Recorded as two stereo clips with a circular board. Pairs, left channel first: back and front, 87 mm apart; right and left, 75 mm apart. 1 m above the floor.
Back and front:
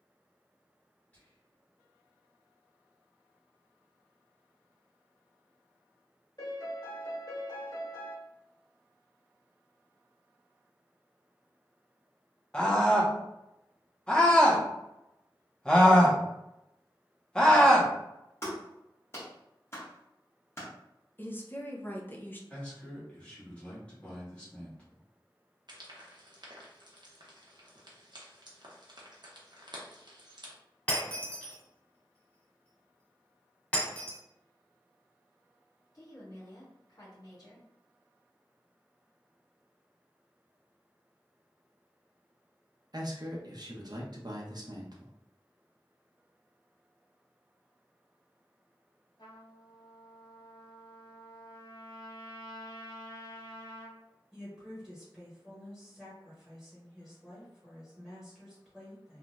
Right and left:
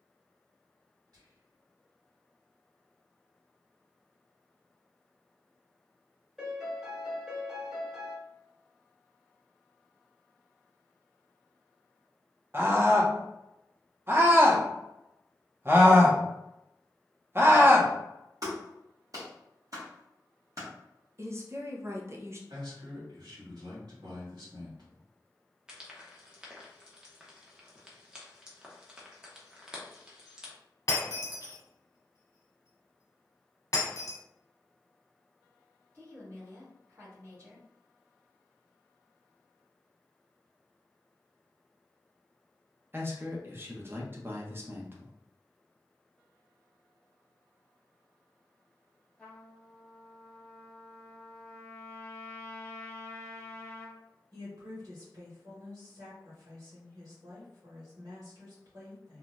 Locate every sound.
1.1 s whispering: 110° left, 2.0 m
6.4 s a piano: 165° left, 0.9 m
12.5 s a scream: 110° left, 0.7 m
18.4 s a clap: 125° left, 1.3 m
21.2 s a woman speaking: 120° left, 0.5 m
22.5 s a man speaking: 105° left, 1.7 m
25.7 s frying: 10° left, 0.7 m
30.9 s breaking glass: 110° right, 1.2 m
35.9 s a woman speaking: 140° left, 1.7 m
42.9 s a man speaking: 30° left, 0.7 m
49.2 s a trumpet: 170° right, 1.3 m
54.3 s a woman speaking: 95° left, 1.4 m